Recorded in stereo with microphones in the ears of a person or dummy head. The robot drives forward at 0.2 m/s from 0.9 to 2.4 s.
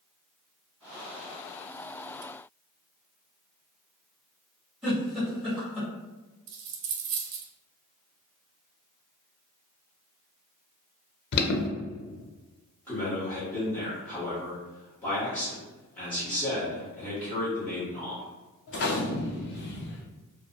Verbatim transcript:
Kumeto had been there, however, by accident, as he said, and had carried the maiden off.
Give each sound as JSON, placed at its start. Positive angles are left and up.
{"t": 4.8, "sound": "a giggle", "side_deg": 0, "distance_m": 1.5}
{"t": 6.5, "sound": "a dropped coin", "side_deg": -55, "distance_m": 0.7}
{"t": 11.3, "sound": "an alarm", "side_deg": 55, "distance_m": 0.5}
{"t": 12.9, "sound": "a man speaking", "side_deg": 10, "distance_m": 1.1}
{"t": 18.7, "sound": "a gunshot", "side_deg": 60, "distance_m": 0.5}